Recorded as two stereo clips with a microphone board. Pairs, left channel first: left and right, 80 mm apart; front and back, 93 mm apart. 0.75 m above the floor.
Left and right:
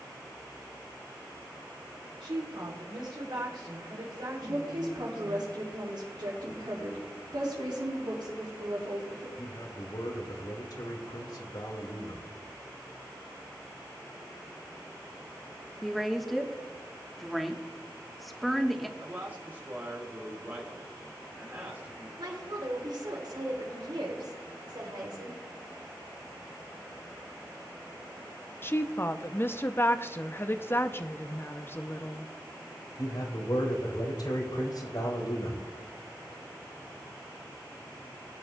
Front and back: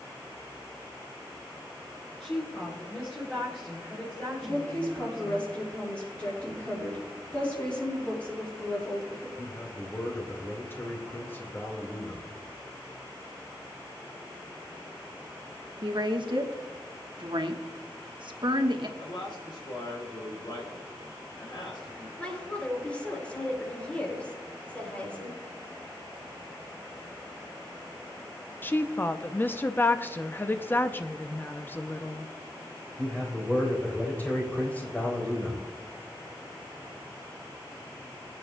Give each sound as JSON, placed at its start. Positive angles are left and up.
{"t": 2.2, "sound": "a woman speaking", "azimuth_deg": -80, "distance_m": 3.0}
{"t": 4.4, "sound": "a woman speaking", "azimuth_deg": -70, "distance_m": 5.5}
{"t": 9.4, "sound": "a man speaking", "azimuth_deg": 65, "distance_m": 2.0}
{"t": 15.8, "sound": "a woman speaking", "azimuth_deg": 180, "distance_m": 1.3}
{"t": 19.0, "sound": "a man speaking", "azimuth_deg": -25, "distance_m": 3.5}
{"t": 22.2, "sound": "a woman speaking", "azimuth_deg": -75, "distance_m": 3.5}
{"t": 28.6, "sound": "a woman speaking", "azimuth_deg": 50, "distance_m": 0.6}
{"t": 33.0, "sound": "a man speaking", "azimuth_deg": 70, "distance_m": 4.0}